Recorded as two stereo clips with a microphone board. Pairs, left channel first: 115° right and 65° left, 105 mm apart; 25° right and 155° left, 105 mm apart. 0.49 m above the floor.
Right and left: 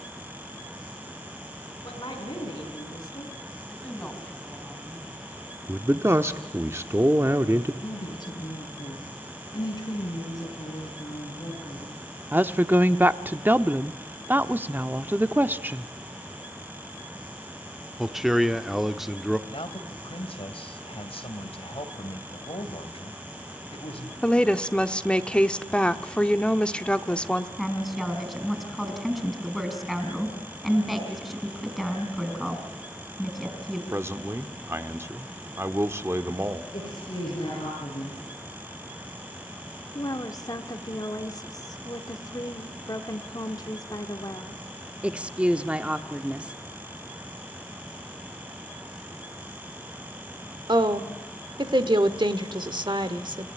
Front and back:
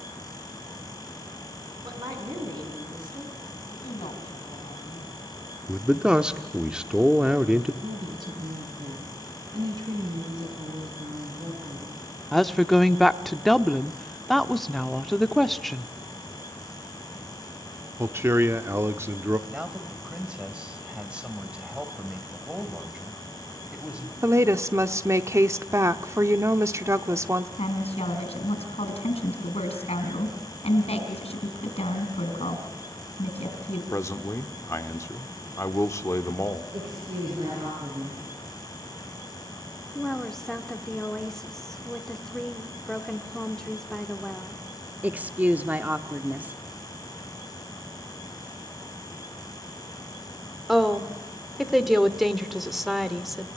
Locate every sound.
1.8 s a woman speaking: 160° right, 5 m
3.7 s a man speaking: 30° right, 3.5 m
5.7 s a man speaking: 90° left, 0.7 m
7.8 s a woman speaking: 160° right, 5 m
12.3 s a woman speaking: 65° left, 0.6 m
18.0 s a man speaking: 155° left, 0.8 m
19.5 s a man speaking: 125° right, 2.5 m
24.2 s a woman speaking: straight behind, 0.8 m
27.6 s a woman speaking: 20° right, 4 m
33.9 s a man speaking: 20° left, 1.0 m
36.7 s a woman speaking: 155° right, 9 m
40.0 s a woman speaking: 105° right, 1.1 m
45.0 s a woman speaking: 125° left, 0.7 m
50.7 s a woman speaking: 70° left, 1.3 m